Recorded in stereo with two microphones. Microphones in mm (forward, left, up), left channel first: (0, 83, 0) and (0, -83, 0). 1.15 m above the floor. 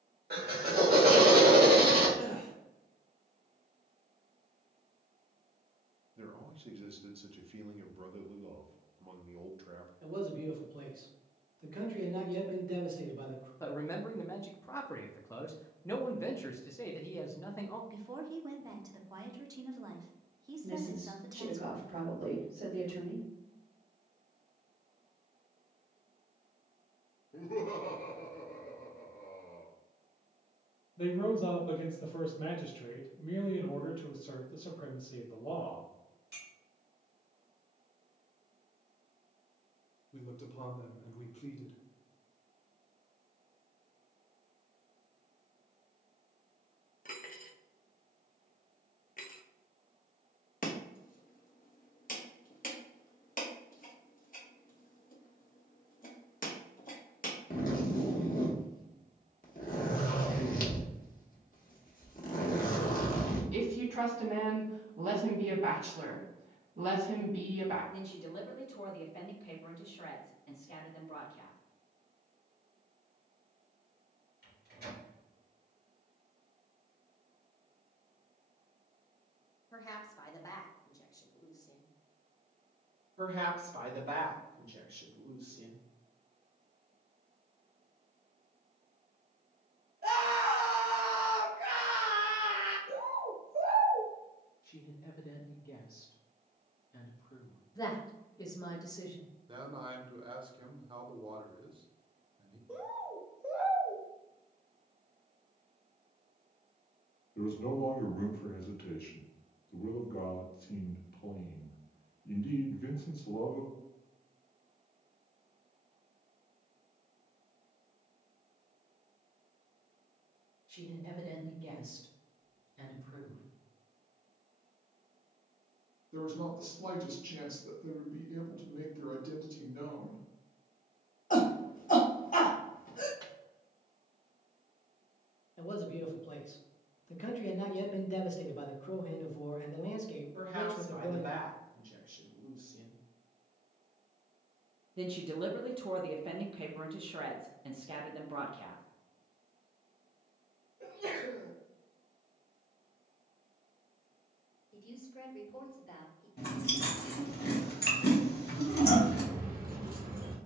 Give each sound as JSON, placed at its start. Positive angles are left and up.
{"t": 0.3, "sound": "a drill", "side_deg": -70, "distance_m": 1.4}
{"t": 2.2, "sound": "a gasp", "side_deg": 65, "distance_m": 1.6}
{"t": 6.2, "sound": "a man speaking", "side_deg": -35, "distance_m": 0.6}
{"t": 10.0, "sound": "a man speaking", "side_deg": -60, "distance_m": 1.3}
{"t": 13.6, "sound": "a man speaking", "side_deg": 15, "distance_m": 0.5}
{"t": 17.9, "sound": "a woman speaking", "side_deg": -20, "distance_m": 0.6}
{"t": 20.6, "sound": "a woman speaking", "side_deg": -80, "distance_m": 1.7}
{"t": 27.3, "sound": "laughter", "side_deg": 65, "distance_m": 0.9}
{"t": 31.0, "sound": "a man speaking", "side_deg": 50, "distance_m": 0.9}
{"t": 36.3, "sound": "a clink", "side_deg": -85, "distance_m": 1.3}
{"t": 40.1, "sound": "a man speaking", "side_deg": 40, "distance_m": 0.9}
{"t": 47.0, "sound": "cutlery clinking", "side_deg": 55, "distance_m": 0.5}
{"t": 50.6, "sound": "chopping", "side_deg": 55, "distance_m": 0.9}
{"t": 57.5, "sound": "a zipper", "side_deg": 55, "distance_m": 1.0}
{"t": 63.5, "sound": "a woman speaking", "side_deg": -50, "distance_m": 1.6}
{"t": 67.9, "sound": "a woman speaking", "side_deg": 65, "distance_m": 1.1}
{"t": 74.4, "sound": "a microwave", "side_deg": -70, "distance_m": 1.7}
{"t": 79.7, "sound": "a woman speaking", "side_deg": 20, "distance_m": 0.8}
{"t": 83.2, "sound": "a woman speaking", "side_deg": -80, "distance_m": 1.9}
{"t": 90.0, "sound": "a scream", "side_deg": -70, "distance_m": 1.7}
{"t": 92.9, "sound": "a bird", "side_deg": -70, "distance_m": 2.0}
{"t": 94.6, "sound": "a woman speaking", "side_deg": 65, "distance_m": 1.0}
{"t": 97.8, "sound": "a woman speaking", "side_deg": 20, "distance_m": 0.8}
{"t": 99.5, "sound": "a man speaking", "side_deg": -30, "distance_m": 0.7}
{"t": 102.7, "sound": "a bird", "side_deg": -10, "distance_m": 0.8}
{"t": 107.3, "sound": "a man speaking", "side_deg": 70, "distance_m": 1.2}
{"t": 120.7, "sound": "a woman speaking", "side_deg": -75, "distance_m": 1.6}
{"t": 126.1, "sound": "a woman speaking", "side_deg": -60, "distance_m": 1.8}
{"t": 131.3, "sound": "a shout", "side_deg": 50, "distance_m": 1.0}
{"t": 133.2, "sound": "a microwave", "side_deg": -25, "distance_m": 0.5}
{"t": 135.6, "sound": "a man speaking", "side_deg": 45, "distance_m": 0.8}
{"t": 140.3, "sound": "a woman speaking", "side_deg": -55, "distance_m": 1.4}
{"t": 145.0, "sound": "a woman speaking", "side_deg": -35, "distance_m": 0.5}
{"t": 150.8, "sound": "a sneeze", "side_deg": -70, "distance_m": 1.2}
{"t": 154.7, "sound": "a woman speaking", "side_deg": 55, "distance_m": 1.4}
{"t": 156.4, "sound": "chewing", "side_deg": 75, "distance_m": 1.0}
{"t": 158.7, "sound": "keys jangling", "side_deg": -60, "distance_m": 1.0}